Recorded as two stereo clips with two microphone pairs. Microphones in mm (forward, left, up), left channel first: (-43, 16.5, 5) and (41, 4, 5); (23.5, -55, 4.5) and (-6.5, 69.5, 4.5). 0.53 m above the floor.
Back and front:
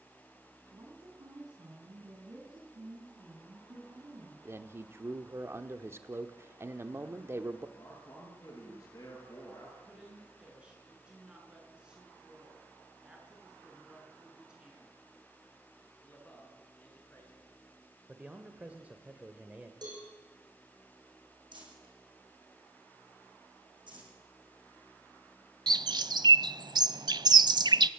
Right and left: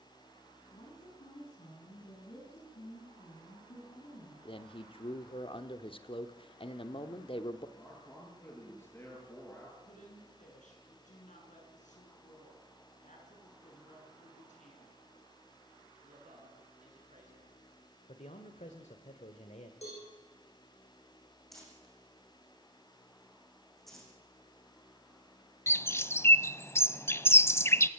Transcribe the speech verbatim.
Then he drew her under his cloak, and in a moment they were both. Our confidence, therefore, after they eat fish, but do not let the soup boil. After the food, let food be taken. The above is present. But the omnipresence of Pepe Benedetto.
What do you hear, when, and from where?
0.7 s a woman speaking: 45° right, 5.5 m
4.5 s a man speaking: 55° right, 1.2 m
7.8 s a man speaking: 140° right, 7 m
9.8 s a woman speaking: 90° right, 7 m
16.0 s a man speaking: 100° left, 6.5 m
18.1 s a man speaking: 80° right, 1.7 m
19.8 s a cowbell: 45° right, 9 m
21.5 s crumpling: 10° left, 6.5 m
25.7 s a bird: 10° right, 0.5 m